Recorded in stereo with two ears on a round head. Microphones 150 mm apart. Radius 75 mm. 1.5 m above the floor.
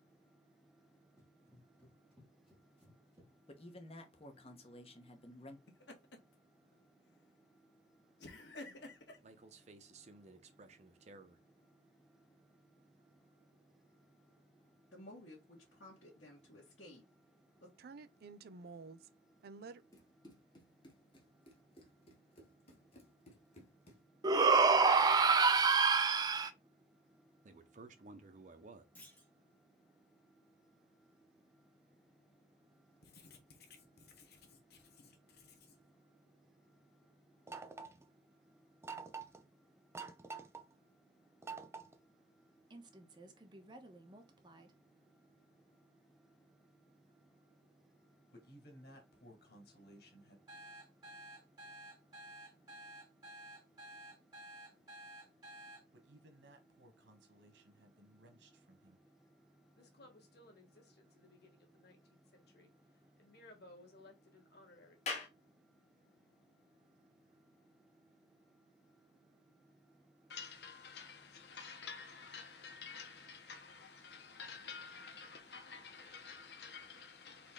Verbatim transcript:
But even that poor consolation had been rent. Michael's face assumed an expression of terror. The motive which prompted them to escape. Turn it into molds and let it... They would first wonder who I was. Instances could be readily multiplied. But even that poor consolation had... But even that poor consolation had been wrenched from him. This club was still in existence in the beginning of the nineteenth century, and Mirabeau was elected an honorary...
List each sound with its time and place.
1.2 s running footsteps: 20° left (ahead or behind), 2 m; by 3.3 s 15° right (ahead or behind), 2.5 m
3.5 s a man speaking: 35° left (ahead or behind), 1.0 m
5.7 s laughter: 70° left (ahead or behind), 1.5 m
9.2 s a man speaking: 40° right (ahead or behind), 0.8 m
14.9 s a woman speaking: 70° left (ahead or behind), 1.9 m
17.8 s a woman speaking: 60° right (ahead or behind), 0.5 m
19.9 s running footsteps: 20° left (ahead or behind), 1.9 m; by 24.0 s 40° left (ahead or behind), 2.5 m
24.2 s a shout: 20° right (ahead or behind), 0.5 m
27.4 s a man speaking: 45° right (ahead or behind), 0.8 m
28.9 s a clunk: 10° left (ahead or behind), 1.1 m
33.0 s writing: 65° left (ahead or behind), 1.1 m
37.5 s knocking: 15° right (ahead or behind), 0.6 m
42.7 s a woman speaking: 25° right (ahead or behind), 1.0 m
48.3 s a man speaking: 65° left (ahead or behind), 1.8 m
50.5 s an alarm clock: 20° right (ahead or behind), 2.5 m
55.9 s a man speaking: 75° right (ahead or behind), 1.2 m
59.8 s a woman speaking: 65° left (ahead or behind), 1.5 m
65.1 s a clap: 40° left (ahead or behind), 1.3 m
70.3 s a chime: 65° left (ahead or behind), 0.9 m